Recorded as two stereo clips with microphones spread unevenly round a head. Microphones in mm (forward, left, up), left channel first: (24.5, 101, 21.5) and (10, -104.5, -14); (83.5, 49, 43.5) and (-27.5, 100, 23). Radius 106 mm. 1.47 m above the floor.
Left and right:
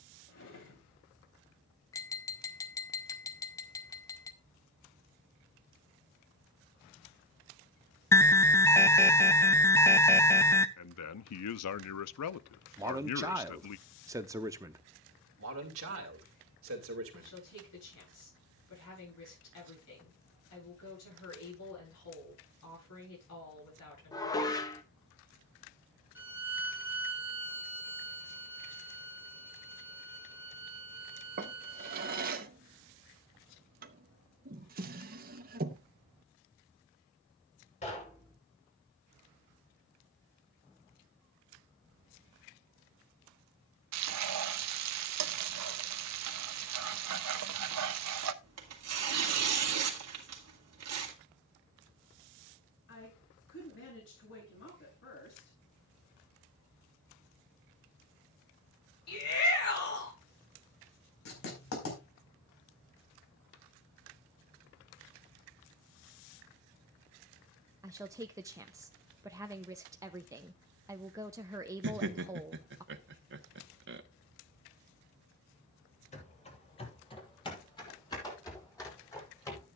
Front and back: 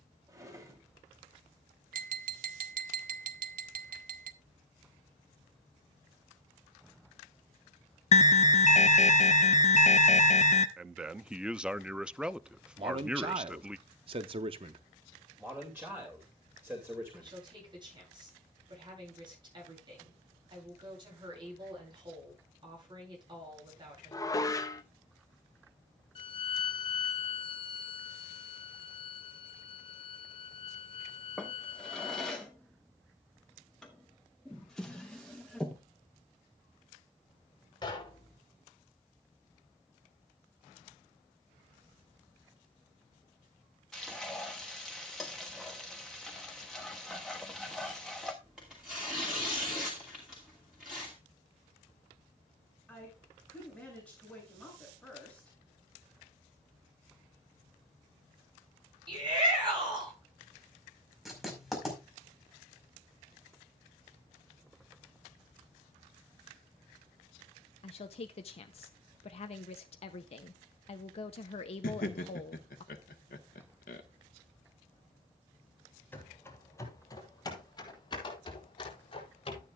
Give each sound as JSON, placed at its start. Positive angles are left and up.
{"t": 0.3, "sound": "a drawer", "azimuth_deg": 90, "distance_m": 2.5}
{"t": 1.9, "sound": "tapping", "azimuth_deg": 160, "distance_m": 0.7}
{"t": 8.1, "sound": "an alarm", "azimuth_deg": 5, "distance_m": 0.6}
{"t": 10.8, "sound": "a man speaking", "azimuth_deg": 75, "distance_m": 0.6}
{"t": 12.8, "sound": "a man speaking", "azimuth_deg": -165, "distance_m": 0.6}
{"t": 15.4, "sound": "a man speaking", "azimuth_deg": -125, "distance_m": 2.0}
{"t": 17.1, "sound": "a woman speaking", "azimuth_deg": 105, "distance_m": 9.0}
{"t": 24.1, "sound": "dishes clattering", "azimuth_deg": 25, "distance_m": 0.9}
{"t": 26.1, "sound": "a violin", "azimuth_deg": -5, "distance_m": 1.9}
{"t": 31.4, "sound": "a drawer", "azimuth_deg": -90, "distance_m": 0.8}
{"t": 37.8, "sound": "knocking", "azimuth_deg": 30, "distance_m": 4.0}
{"t": 43.9, "sound": "frying", "azimuth_deg": -110, "distance_m": 0.7}
{"t": 48.4, "sound": "tearing paper", "azimuth_deg": -115, "distance_m": 2.0}
{"t": 52.9, "sound": "a woman speaking", "azimuth_deg": 55, "distance_m": 7.0}
{"t": 59.1, "sound": "a shout", "azimuth_deg": 105, "distance_m": 9.5}
{"t": 61.2, "sound": "writing", "azimuth_deg": 65, "distance_m": 5.0}
{"t": 67.8, "sound": "a woman speaking", "azimuth_deg": -15, "distance_m": 0.6}
{"t": 71.8, "sound": "laughter", "azimuth_deg": -55, "distance_m": 1.2}
{"t": 76.1, "sound": "running footsteps", "azimuth_deg": 40, "distance_m": 2.5}